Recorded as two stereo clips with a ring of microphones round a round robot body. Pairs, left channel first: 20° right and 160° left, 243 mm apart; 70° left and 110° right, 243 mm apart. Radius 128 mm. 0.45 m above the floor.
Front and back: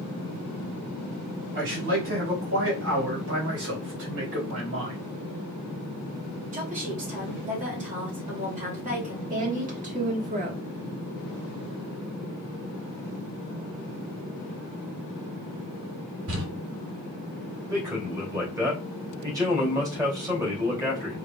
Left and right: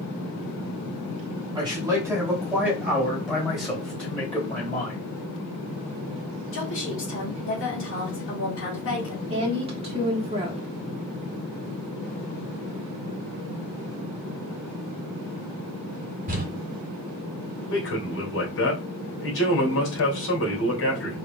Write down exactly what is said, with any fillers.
I should like to have a quiet hour by myself to make up my mind. Chop a sheep's tongue, liver and heart, and one pound of bacon. Bandied to and fro. They couldn't live like that. A gentleman must have somebody to look after him.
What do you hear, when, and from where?
1.6 s a man speaking: 175° left, 2 m; by 5.0 s 130° left, 3 m
6.5 s a woman speaking: 100° left, 3 m
9.3 s a woman speaking: 165° right, 1.7 m
16.3 s crumpling: 170° right, 1.4 m
17.7 s a man speaking: 85° left, 3 m